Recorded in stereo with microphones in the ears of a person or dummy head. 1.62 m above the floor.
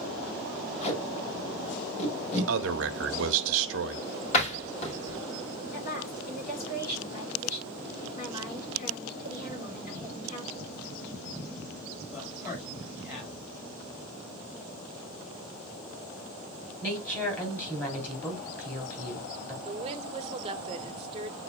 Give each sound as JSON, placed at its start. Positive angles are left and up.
{"t": 0.8, "sound": "tape being pulled", "side_deg": 40, "distance_m": 4.5}
{"t": 2.4, "sound": "a man speaking", "side_deg": -75, "distance_m": 1.2}
{"t": 4.3, "sound": "a door slam", "side_deg": 40, "distance_m": 4.5}
{"t": 5.7, "sound": "a woman speaking", "side_deg": 45, "distance_m": 6.0}
{"t": 12.1, "sound": "a man speaking", "side_deg": 35, "distance_m": 6.0}
{"t": 16.8, "sound": "a woman speaking", "side_deg": 10, "distance_m": 4.0}
{"t": 19.6, "sound": "a woman speaking", "side_deg": -30, "distance_m": 1.2}